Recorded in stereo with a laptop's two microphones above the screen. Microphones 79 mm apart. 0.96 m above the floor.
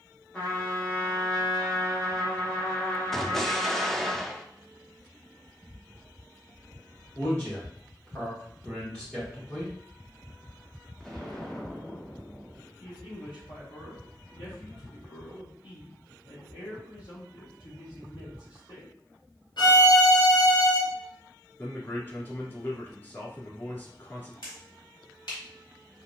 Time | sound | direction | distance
0.3 | a trumpet | 20° left (ahead or behind) | 1.4 m
3.1 | an explosion | 5° left (ahead or behind) | 0.5 m
7.2 | a man speaking | 15° left (ahead or behind) | 1.6 m
11.0 | an explosion | 5° left (ahead or behind) | 0.7 m
12.8 | a man speaking | 75° left (ahead or behind) | 2.5 m
19.6 | a violin | 70° left (ahead or behind) | 2.5 m
21.6 | a man speaking | 30° left (ahead or behind) | 2.5 m
24.4 | a finger snap | 70° left (ahead or behind) | 2.0 m